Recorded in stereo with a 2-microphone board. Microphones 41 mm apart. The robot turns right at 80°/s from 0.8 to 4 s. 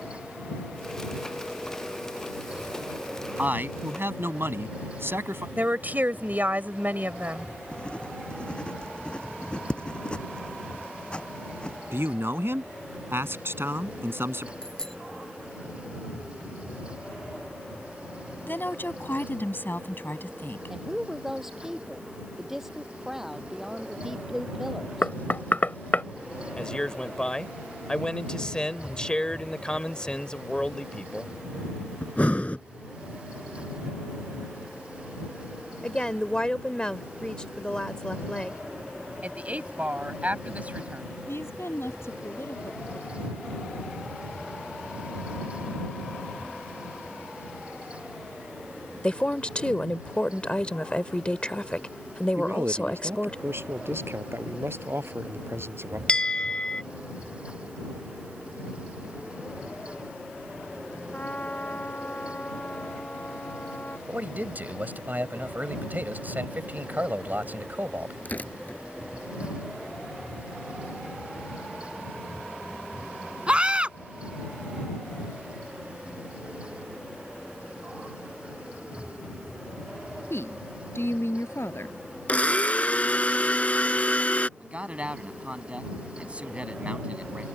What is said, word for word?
I, who have no money, sacrifice. There were tears in the eyes of many of them. Do you know him? Asked Tom in some surprise. Then Ojo quieted himself and tried to think. And who were those people? The distant crowd beyond the deep blue pillars. As years went by, I went into sin and shared in the common sins of worldly people. Again, the wide-open mouth reached for the lad's left leg. At the eighth bar, after this return, he's been left to political. They formed, too, an important item of everyday traffic, and they were also exported. The personal discount that we must offer in the presence of others. What he did do was to buy up enough early potatoes to send fifteen carload lots into Cobalt. He? Do you mean your father? Got it out in a Honda and soon had it mounted and ready.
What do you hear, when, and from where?
3.4 s a man speaking: 140° right; by 5.5 s 90° right
5.6 s a woman speaking: 45° right (ahead or behind)
7.7 s writing: 25° left (ahead or behind)
11.9 s a man speaking: 70° right (ahead or behind)
14.6 s a bicycle bell: 15° left (ahead or behind)
18.5 s a woman speaking: 55° left (ahead or behind)
20.7 s a woman speaking: 10° right (ahead or behind)
25.0 s knocking: 45° left (ahead or behind)
26.6 s a man speaking: 20° left (ahead or behind)
32.0 s breathing: 35° left (ahead or behind)
35.8 s a woman speaking: 20° left (ahead or behind)
39.2 s a woman speaking: 35° right (ahead or behind)
41.2 s a woman speaking: 85° left
49.0 s a woman speaking: 25° left (ahead or behind)
52.4 s a man speaking: 70° right (ahead or behind)
56.1 s a bell: 20° left (ahead or behind)
61.1 s a trumpet: 40° left (ahead or behind)
64.1 s a man speaking: 45° right (ahead or behind)
68.2 s tearing paper: 40° left (ahead or behind)
73.5 s a scream: 25° right (ahead or behind)
80.3 s a woman speaking: 75° left (ahead or behind)
82.3 s a blender: 35° left (ahead or behind)
84.6 s a man speaking: 30° right (ahead or behind)